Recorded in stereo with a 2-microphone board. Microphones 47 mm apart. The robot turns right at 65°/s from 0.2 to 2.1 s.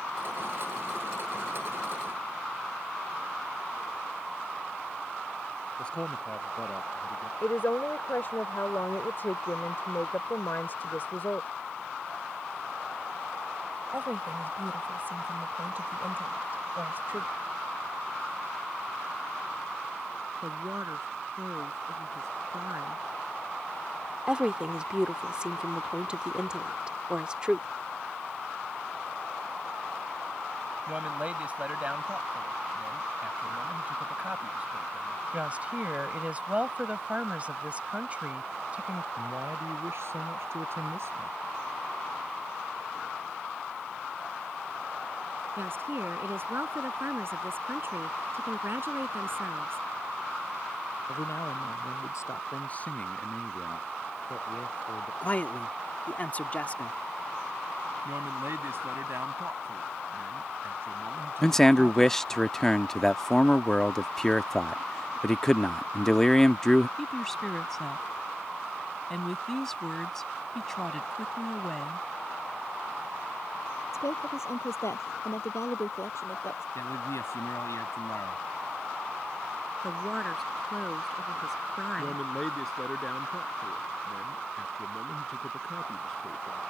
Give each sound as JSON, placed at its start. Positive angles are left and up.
{"t": 5.8, "sound": "a man speaking", "side_deg": 20}
{"t": 7.4, "sound": "a woman speaking", "side_deg": 45}
{"t": 13.9, "sound": "a woman speaking", "side_deg": -40}
{"t": 20.4, "sound": "a woman speaking", "side_deg": -80}
{"t": 24.3, "sound": "a woman speaking", "side_deg": -20}
{"t": 30.9, "sound": "a man speaking", "side_deg": -30}
{"t": 35.3, "sound": "a woman speaking", "side_deg": -25}
{"t": 39.2, "sound": "a man speaking", "side_deg": -60}
{"t": 45.6, "sound": "a woman speaking", "side_deg": -50}
{"t": 51.1, "sound": "a man speaking", "side_deg": 85}
{"t": 52.5, "sound": "a man speaking", "side_deg": 35}
{"t": 55.2, "sound": "a man speaking", "side_deg": 30}
{"t": 58.0, "sound": "a man speaking", "side_deg": -60}
{"t": 61.4, "sound": "a man speaking", "side_deg": 10}
{"t": 67.0, "sound": "a woman speaking", "side_deg": 10}
{"t": 73.9, "sound": "a woman speaking", "side_deg": 70}
{"t": 76.8, "sound": "a man speaking", "side_deg": 80}
{"t": 79.8, "sound": "a woman speaking", "side_deg": 0}
{"t": 82.0, "sound": "a man speaking", "side_deg": 5}